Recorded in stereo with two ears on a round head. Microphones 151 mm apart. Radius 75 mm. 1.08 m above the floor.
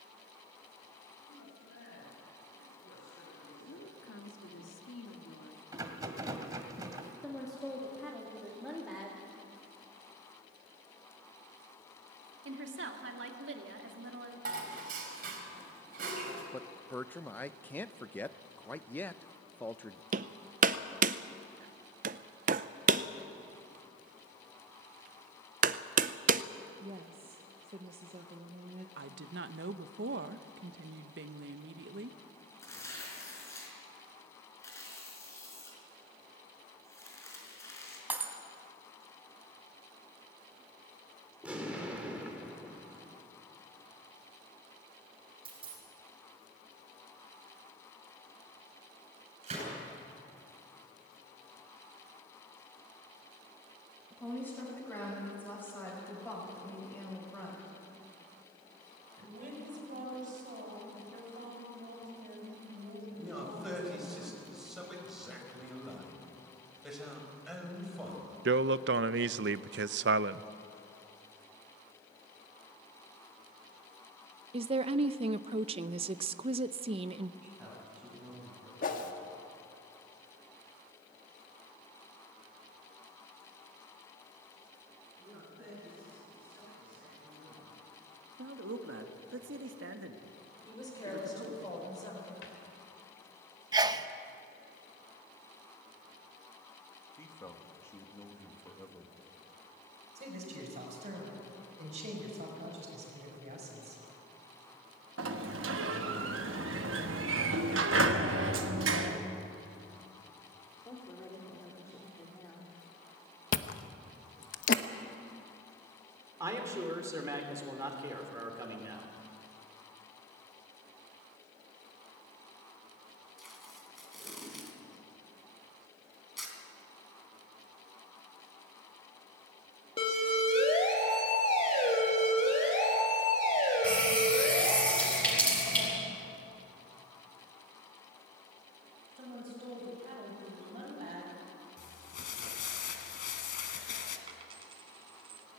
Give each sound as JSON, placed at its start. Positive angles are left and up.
{"t": 1.3, "sound": "a man speaking", "side_deg": 85, "distance_m": 6.5}
{"t": 3.6, "sound": "a woman speaking", "side_deg": 90, "distance_m": 1.8}
{"t": 5.7, "sound": "a rattle", "side_deg": -25, "distance_m": 1.6}
{"t": 7.2, "sound": "a woman speaking", "side_deg": 0, "distance_m": 2.5}
{"t": 12.4, "sound": "a woman speaking", "side_deg": -80, "distance_m": 2.5}
{"t": 14.4, "sound": "dishes clattering", "side_deg": -55, "distance_m": 4.5}
{"t": 16.5, "sound": "a man speaking", "side_deg": 10, "distance_m": 0.5}
{"t": 20.1, "sound": "hammering", "side_deg": -50, "distance_m": 0.5}
{"t": 26.8, "sound": "a woman speaking", "side_deg": -35, "distance_m": 1.1}
{"t": 29.0, "sound": "a woman speaking", "side_deg": -70, "distance_m": 0.8}
{"t": 32.6, "sound": "tearing paper", "side_deg": 20, "distance_m": 5.0}
{"t": 38.1, "sound": "breaking glass", "side_deg": -10, "distance_m": 2.0}
{"t": 41.4, "sound": "an explosion", "side_deg": -10, "distance_m": 3.0}
{"t": 45.5, "sound": "a dropped coin", "side_deg": -35, "distance_m": 6.5}
{"t": 49.4, "sound": "a gunshot", "side_deg": -40, "distance_m": 9.5}
{"t": 54.1, "sound": "a woman speaking", "side_deg": 10, "distance_m": 5.5}
{"t": 59.2, "sound": "a woman speaking", "side_deg": -50, "distance_m": 7.0}
{"t": 63.2, "sound": "a man speaking", "side_deg": -5, "distance_m": 5.0}
{"t": 68.5, "sound": "a man speaking", "side_deg": -70, "distance_m": 0.5}
{"t": 74.5, "sound": "a woman speaking", "side_deg": -35, "distance_m": 0.5}
{"t": 77.4, "sound": "a man speaking", "side_deg": -5, "distance_m": 10.0}
{"t": 78.8, "sound": "a whoosh", "side_deg": 50, "distance_m": 1.7}
{"t": 85.2, "sound": "a man speaking", "side_deg": -10, "distance_m": 8.5}
{"t": 88.4, "sound": "a man speaking", "side_deg": -80, "distance_m": 1.6}
{"t": 90.7, "sound": "a woman speaking", "side_deg": 25, "distance_m": 5.0}
{"t": 92.4, "sound": "a cupboard door", "side_deg": 65, "distance_m": 3.0}
{"t": 93.7, "sound": "a sneeze", "side_deg": -25, "distance_m": 0.9}
{"t": 97.2, "sound": "a man speaking", "side_deg": 15, "distance_m": 1.7}
{"t": 100.2, "sound": "a man speaking", "side_deg": -40, "distance_m": 6.0}
{"t": 105.2, "sound": "a sliding door", "side_deg": -85, "distance_m": 1.3}
{"t": 110.8, "sound": "a woman speaking", "side_deg": 20, "distance_m": 2.5}
{"t": 113.5, "sound": "chewing", "side_deg": 50, "distance_m": 0.8}
{"t": 116.4, "sound": "a man speaking", "side_deg": -20, "distance_m": 3.0}
{"t": 123.4, "sound": "tape being pulled", "side_deg": 0, "distance_m": 3.5}
{"t": 130.0, "sound": "a siren", "side_deg": 35, "distance_m": 2.0}
{"t": 133.8, "sound": "a running tap", "side_deg": 5, "distance_m": 6.5}
{"t": 139.2, "sound": "a woman speaking", "side_deg": -35, "distance_m": 8.5}
{"t": 141.8, "sound": "crumpling", "side_deg": 65, "distance_m": 1.9}
{"t": 144.3, "sound": "a dropped coin", "side_deg": -35, "distance_m": 2.5}